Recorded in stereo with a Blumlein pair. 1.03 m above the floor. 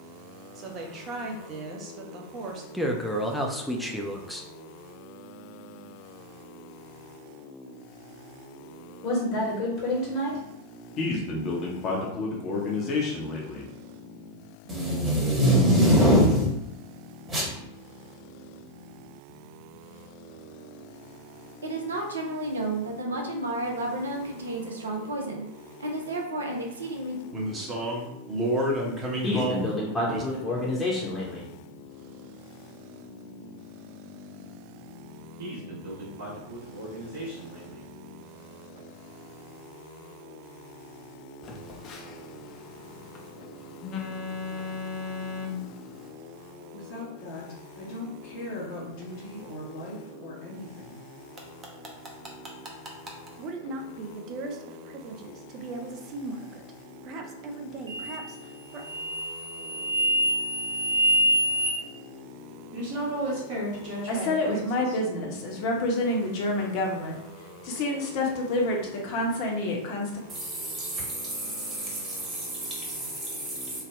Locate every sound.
0.6 s a woman speaking: 30° right, 0.7 m
2.7 s a man speaking: straight ahead, 0.5 m
9.0 s a woman speaking: 45° left, 1.1 m
11.0 s a man speaking: 30° left, 0.7 m
14.7 s tape being pulled: 25° right, 1.2 m
21.6 s a woman speaking: 70° right, 0.6 m
27.3 s a man speaking: 25° right, 0.9 m
29.2 s a man speaking: 5° left, 0.9 m
35.4 s a man speaking: 65° right, 1.2 m
41.4 s a phone buzzing: 35° left, 0.6 m
46.7 s a woman speaking: 55° left, 0.9 m
51.4 s cutlery clinking: 25° right, 0.7 m
53.4 s a woman speaking: 40° right, 0.5 m
57.9 s an explosion: 65° right, 0.9 m
62.7 s a woman speaking: 50° right, 1.8 m
64.1 s a woman speaking: 45° left, 0.9 m
70.3 s a running tap: 25° right, 1.2 m